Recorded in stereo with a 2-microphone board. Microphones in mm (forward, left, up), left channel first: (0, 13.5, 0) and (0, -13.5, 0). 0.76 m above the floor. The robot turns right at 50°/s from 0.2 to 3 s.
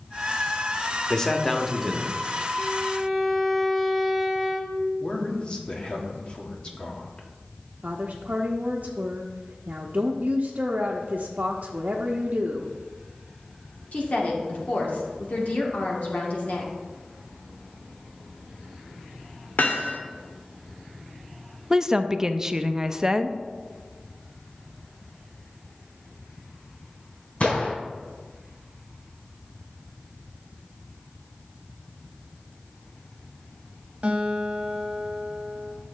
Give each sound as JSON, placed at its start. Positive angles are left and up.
{"t": 1.1, "sound": "a man speaking", "azimuth_deg": 150, "distance_m": 1.0}
{"t": 2.6, "sound": "a violin", "side_deg": 25, "distance_m": 0.8}
{"t": 5.0, "sound": "a man speaking", "side_deg": 35, "distance_m": 1.5}
{"t": 7.8, "sound": "a woman speaking", "side_deg": -55, "distance_m": 0.8}
{"t": 13.9, "sound": "a woman speaking", "side_deg": 55, "distance_m": 2.0}
{"t": 19.6, "sound": "hammering", "side_deg": 80, "distance_m": 1.2}
{"t": 21.7, "sound": "a woman speaking", "side_deg": -20, "distance_m": 0.5}
{"t": 27.4, "sound": "a gunshot", "side_deg": 45, "distance_m": 3.5}
{"t": 34.0, "sound": "a guitar", "side_deg": -40, "distance_m": 1.3}